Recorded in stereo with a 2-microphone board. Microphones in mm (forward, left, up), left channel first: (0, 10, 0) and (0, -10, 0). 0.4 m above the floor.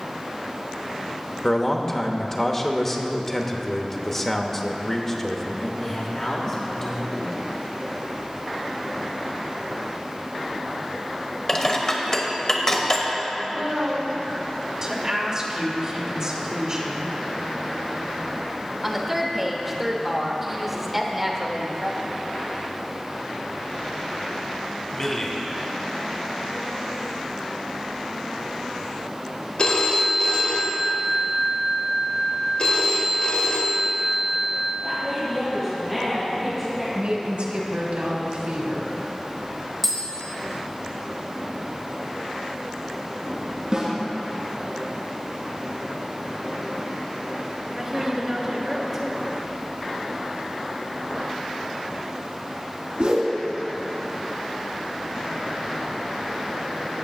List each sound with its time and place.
1.4 s a man speaking: 15° left (ahead or behind), 0.8 m
5.8 s a man speaking: 25° left (ahead or behind), 1.3 m
11.5 s dishes clattering: 25° left (ahead or behind), 1.0 m
13.4 s a woman speaking: 35° right (ahead or behind), 1.6 m
18.8 s a woman speaking: 10° right (ahead or behind), 1.0 m
24.9 s a man speaking: 15° left (ahead or behind), 1.1 m
29.6 s a phone ringing: 50° left (ahead or behind), 1.1 m
34.8 s a woman speaking: 5° right (ahead or behind), 3 m
37.0 s a woman speaking: 70° right (ahead or behind), 2.5 m
39.8 s tapping: 15° left (ahead or behind), 3 m
43.7 s a snare drum: 35° right (ahead or behind), 3 m
47.8 s a woman speaking: 30° right (ahead or behind), 1.3 m
53.0 s a whoosh: 55° right (ahead or behind), 2.0 m